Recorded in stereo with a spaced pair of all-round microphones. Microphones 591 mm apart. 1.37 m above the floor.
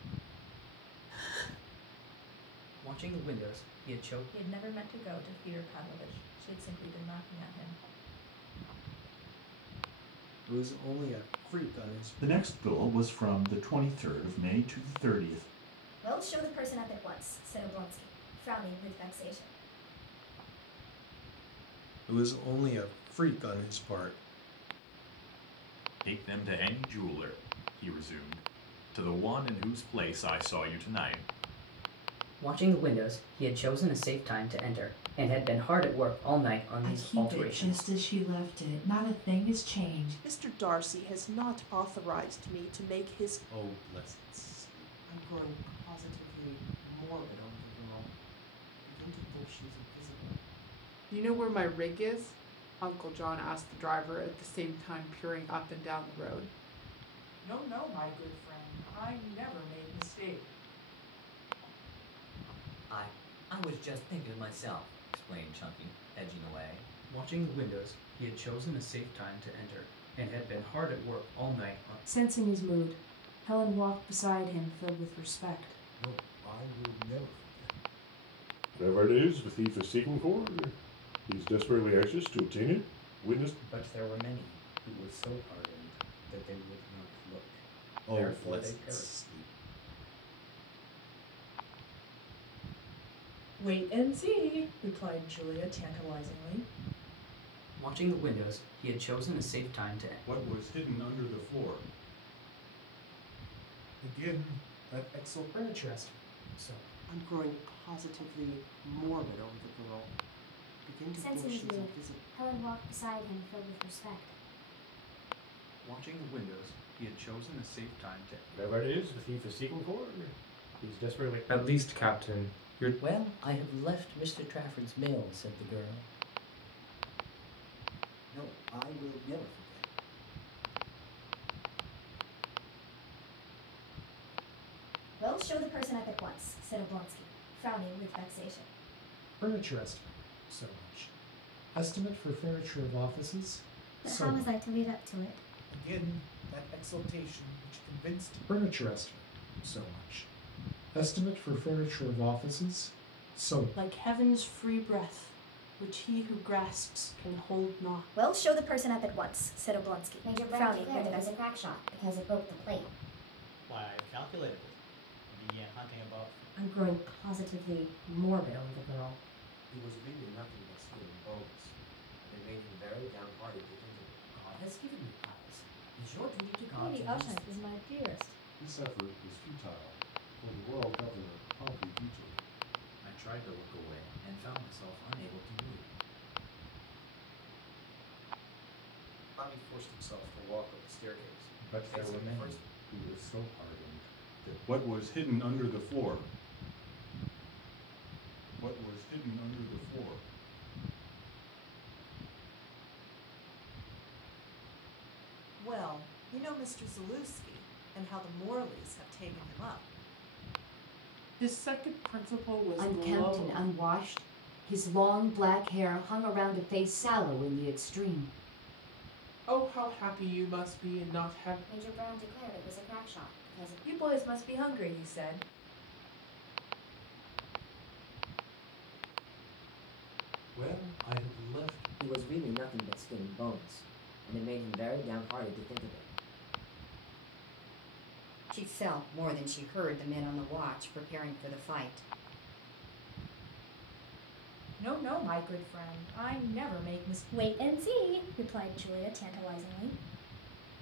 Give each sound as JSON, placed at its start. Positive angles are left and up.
{"t": 1.1, "sound": "a gasp", "side_deg": 40, "distance_m": 1.6}
{"t": 2.8, "sound": "a man speaking", "side_deg": -55, "distance_m": 0.9}
{"t": 4.3, "sound": "a woman speaking", "side_deg": 65, "distance_m": 0.9}
{"t": 10.5, "sound": "a man speaking", "side_deg": -60, "distance_m": 1.0}
{"t": 12.2, "sound": "a man speaking", "side_deg": -45, "distance_m": 0.5}
{"t": 16.0, "sound": "a woman speaking", "side_deg": 65, "distance_m": 0.9}
{"t": 22.1, "sound": "a man speaking", "side_deg": 65, "distance_m": 0.6}
{"t": 26.1, "sound": "a man speaking", "side_deg": 45, "distance_m": 0.6}
{"t": 32.4, "sound": "a man speaking", "side_deg": -65, "distance_m": 0.8}
{"t": 36.8, "sound": "a woman speaking", "side_deg": 30, "distance_m": 1.0}
{"t": 40.2, "sound": "a woman speaking", "side_deg": -75, "distance_m": 0.6}
{"t": 43.5, "sound": "a man speaking", "side_deg": -10, "distance_m": 0.8}
{"t": 45.1, "sound": "a woman speaking", "side_deg": 40, "distance_m": 1.0}
{"t": 51.1, "sound": "a woman speaking", "side_deg": 0, "distance_m": 0.6}
{"t": 57.4, "sound": "a woman speaking", "side_deg": 60, "distance_m": 1.0}
{"t": 62.9, "sound": "a man speaking", "side_deg": 70, "distance_m": 1.0}
{"t": 67.1, "sound": "a man speaking", "side_deg": -20, "distance_m": 1.0}
{"t": 72.1, "sound": "a woman speaking", "side_deg": 30, "distance_m": 0.9}
{"t": 76.0, "sound": "a man speaking", "side_deg": 25, "distance_m": 1.5}
{"t": 78.8, "sound": "a man speaking", "side_deg": -10, "distance_m": 0.5}
{"t": 83.6, "sound": "a man speaking", "side_deg": 70, "distance_m": 1.1}
{"t": 88.1, "sound": "a man speaking", "side_deg": -15, "distance_m": 0.6}
{"t": 93.6, "sound": "a woman speaking", "side_deg": 75, "distance_m": 1.1}
{"t": 97.8, "sound": "a man speaking", "side_deg": -35, "distance_m": 0.8}
{"t": 100.3, "sound": "a man speaking", "side_deg": 70, "distance_m": 0.9}
{"t": 104.0, "sound": "a man speaking", "side_deg": -60, "distance_m": 1.0}
{"t": 105.5, "sound": "a man speaking", "side_deg": 35, "distance_m": 1.4}
{"t": 107.1, "sound": "a woman speaking", "side_deg": -40, "distance_m": 0.6}
{"t": 111.2, "sound": "a woman speaking", "side_deg": 35, "distance_m": 1.6}
{"t": 115.8, "sound": "a man speaking", "side_deg": -5, "distance_m": 0.8}
{"t": 118.5, "sound": "a man speaking", "side_deg": -35, "distance_m": 1.3}
{"t": 121.5, "sound": "a man speaking", "side_deg": 25, "distance_m": 0.6}
{"t": 123.0, "sound": "a man speaking", "side_deg": 75, "distance_m": 0.7}
{"t": 128.3, "sound": "a man speaking", "side_deg": 20, "distance_m": 0.9}
{"t": 135.2, "sound": "a woman speaking", "side_deg": 45, "distance_m": 0.7}
{"t": 139.4, "sound": "a man speaking", "side_deg": -25, "distance_m": 1.3}
{"t": 144.0, "sound": "a woman speaking", "side_deg": 30, "distance_m": 0.5}
{"t": 145.7, "sound": "a man speaking", "side_deg": 75, "distance_m": 0.8}
{"t": 148.5, "sound": "a man speaking", "side_deg": 5, "distance_m": 0.8}
{"t": 153.8, "sound": "a woman speaking", "side_deg": 70, "distance_m": 0.7}
{"t": 158.2, "sound": "a woman speaking", "side_deg": -65, "distance_m": 0.6}
{"t": 160.2, "sound": "a woman speaking", "side_deg": -70, "distance_m": 0.9}
{"t": 163.7, "sound": "a man speaking", "side_deg": -50, "distance_m": 0.8}
{"t": 166.6, "sound": "a woman speaking", "side_deg": -25, "distance_m": 1.4}
{"t": 169.7, "sound": "a man speaking", "side_deg": 45, "distance_m": 1.4}
{"t": 174.3, "sound": "a man speaking", "side_deg": 25, "distance_m": 1.4}
{"t": 176.8, "sound": "a woman speaking", "side_deg": -10, "distance_m": 0.6}
{"t": 178.6, "sound": "a man speaking", "side_deg": 35, "distance_m": 0.7}
{"t": 183.0, "sound": "a man speaking", "side_deg": 25, "distance_m": 1.1}
{"t": 189.4, "sound": "a man speaking", "side_deg": -35, "distance_m": 1.0}
{"t": 191.6, "sound": "a man speaking", "side_deg": 35, "distance_m": 1.0}
{"t": 194.7, "sound": "a man speaking", "side_deg": 0, "distance_m": 0.9}
{"t": 198.6, "sound": "a man speaking", "side_deg": 45, "distance_m": 1.0}
{"t": 205.6, "sound": "a woman speaking", "side_deg": 0, "distance_m": 0.7}
{"t": 211.4, "sound": "a woman speaking", "side_deg": -40, "distance_m": 0.7}
{"t": 212.8, "sound": "a woman speaking", "side_deg": -50, "distance_m": 1.1}
{"t": 219.5, "sound": "a woman speaking", "side_deg": -55, "distance_m": 0.7}
{"t": 221.7, "sound": "a woman speaking", "side_deg": 50, "distance_m": 1.4}
{"t": 223.8, "sound": "a woman speaking", "side_deg": 65, "distance_m": 0.9}
{"t": 230.6, "sound": "a man speaking", "side_deg": -25, "distance_m": 1.2}
{"t": 232.0, "sound": "a man speaking", "side_deg": 0, "distance_m": 0.6}
{"t": 238.5, "sound": "a woman speaking", "side_deg": -15, "distance_m": 0.7}
{"t": 244.8, "sound": "a woman speaking", "side_deg": -65, "distance_m": 0.8}
{"t": 247.3, "sound": "a woman speaking", "side_deg": -55, "distance_m": 0.7}